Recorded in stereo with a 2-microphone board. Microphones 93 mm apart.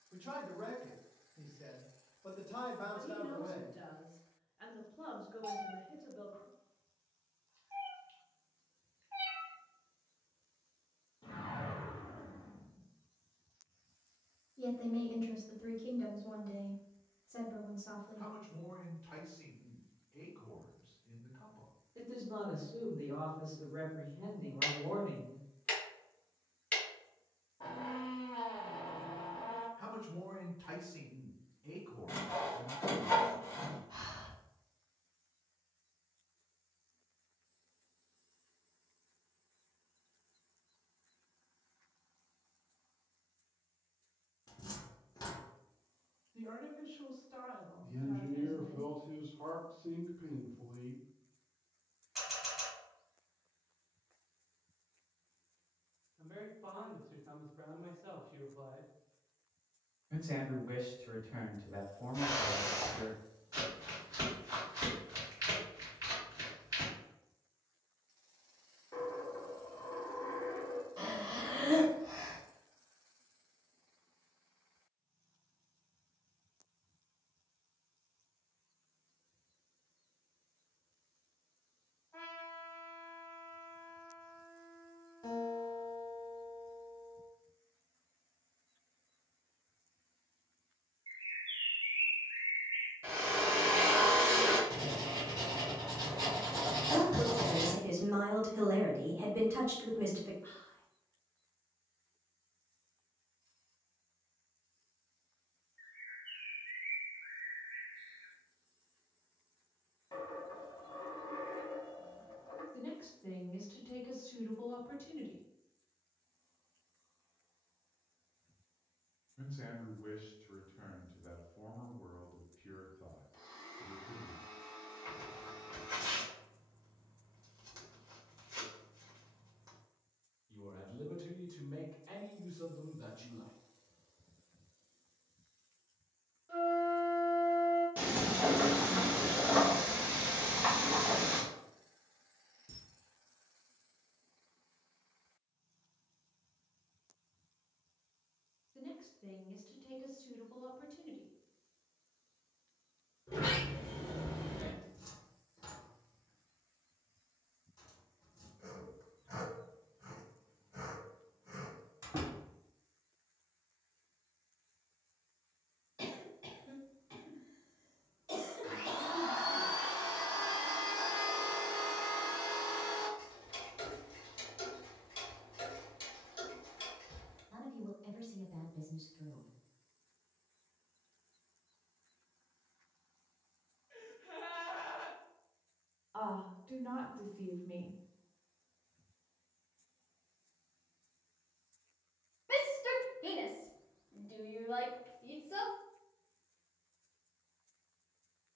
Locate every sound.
0.1 s a man speaking: 20° right (ahead or behind), 1.3 m; by 3.7 s 45° left (ahead or behind), 1.7 m
2.9 s a woman speaking: centre (ahead or behind), 0.7 m
5.4 s a cat meowing: 25° right (ahead or behind), 0.6 m
11.2 s a whoosh: 60° left (ahead or behind), 0.6 m
14.6 s a woman speaking: 35° left (ahead or behind), 1.1 m
18.2 s a man speaking: 25° left (ahead or behind), 1.2 m
21.9 s a man speaking: 40° right (ahead or behind), 1.4 m
24.6 s ticking: 15° left (ahead or behind), 0.6 m
27.6 s a squeak: 65° left (ahead or behind), 0.8 m
29.8 s a man speaking: 45° right (ahead or behind), 1.8 m
32.1 s sawing: 30° left (ahead or behind), 0.7 m
33.9 s breathing: 50° right (ahead or behind), 1.6 m
44.5 s a cupboard door: 45° left (ahead or behind), 0.6 m
46.3 s a woman speaking: 40° right (ahead or behind), 1.7 m
47.8 s a man speaking: 35° right (ahead or behind), 1.1 m
52.1 s a camera shutter: 5° right (ahead or behind), 1.3 m
56.2 s a man speaking: 35° right (ahead or behind), 0.9 m
60.1 s a man speaking: 45° right (ahead or behind), 1.5 m
62.1 s a whoosh: 35° left (ahead or behind), 0.6 m
63.5 s crumpling: 35° right (ahead or behind), 1.7 m
68.9 s a dropped coin: 40° left (ahead or behind), 0.7 m
71.0 s breathing: 55° right (ahead or behind), 0.9 m
82.1 s a trumpet: 25° left (ahead or behind), 0.9 m
85.2 s a guitar: 55° left (ahead or behind), 0.8 m
91.1 s a bird: 60° right (ahead or behind), 0.5 m
93.0 s a drill: 25° right (ahead or behind), 0.8 m
94.7 s writing: 50° right (ahead or behind), 1.8 m
96.9 s a woman speaking: 30° right (ahead or behind), 0.9 m
100.4 s whispering: 25° left (ahead or behind), 0.7 m
105.8 s a bird: 15° left (ahead or behind), 0.9 m
110.1 s a dropped coin: 55° left (ahead or behind), 0.6 m
112.7 s a woman speaking: 25° left (ahead or behind), 1.2 m
119.4 s a man speaking: 15° left (ahead or behind), 0.7 m
123.3 s a blender: 40° left (ahead or behind), 1.0 m
125.0 s tearing paper: 45° right (ahead or behind), 1.1 m
130.5 s a man speaking: 55° right (ahead or behind), 1.7 m
136.5 s a flute: 20° right (ahead or behind), 0.8 m
138.0 s frying: 15° right (ahead or behind), 1.2 m
142.7 s a camera shutter: 30° right (ahead or behind), 0.7 m
148.8 s a woman speaking: 10° left (ahead or behind), 0.8 m
153.3 s a sliding door: 40° left (ahead or behind), 0.8 m
154.8 s a cupboard door: 45° left (ahead or behind), 1.1 m
158.6 s sawing: 35° right (ahead or behind), 1.4 m
162.0 s a door slam: 35° right (ahead or behind), 1.6 m
166.0 s a cough: 45° right (ahead or behind), 1.9 m
168.6 s a blender: 45° left (ahead or behind), 1.7 m
173.2 s ticking: 70° left (ahead or behind), 0.6 m
177.5 s a woman speaking: 40° right (ahead or behind), 1.6 m
183.9 s a gasp: 15° left (ahead or behind), 1.4 m
186.1 s a woman speaking: 20° right (ahead or behind), 1.0 m
192.5 s a shout: 25° left (ahead or behind), 0.8 m